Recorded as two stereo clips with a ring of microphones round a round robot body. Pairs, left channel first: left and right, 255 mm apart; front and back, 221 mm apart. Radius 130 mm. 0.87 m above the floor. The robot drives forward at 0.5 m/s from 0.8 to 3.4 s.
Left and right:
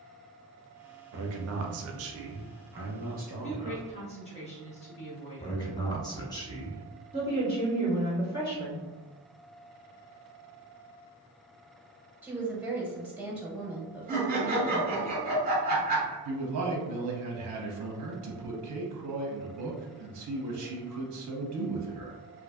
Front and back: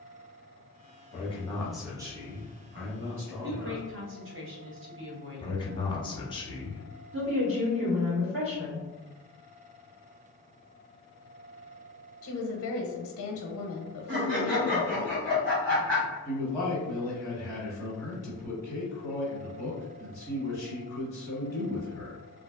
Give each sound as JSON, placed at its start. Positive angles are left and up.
{"t": 1.1, "sound": "a man speaking", "azimuth_deg": -55, "distance_m": 0.7}
{"t": 3.4, "sound": "a woman speaking", "azimuth_deg": 155, "distance_m": 1.1}
{"t": 5.4, "sound": "a man speaking", "azimuth_deg": 35, "distance_m": 0.9}
{"t": 7.1, "sound": "a woman speaking", "azimuth_deg": 160, "distance_m": 1.8}
{"t": 12.2, "sound": "a woman speaking", "azimuth_deg": -10, "distance_m": 0.6}
{"t": 14.1, "sound": "laughter", "azimuth_deg": -145, "distance_m": 1.6}
{"t": 16.2, "sound": "a man speaking", "azimuth_deg": -100, "distance_m": 0.7}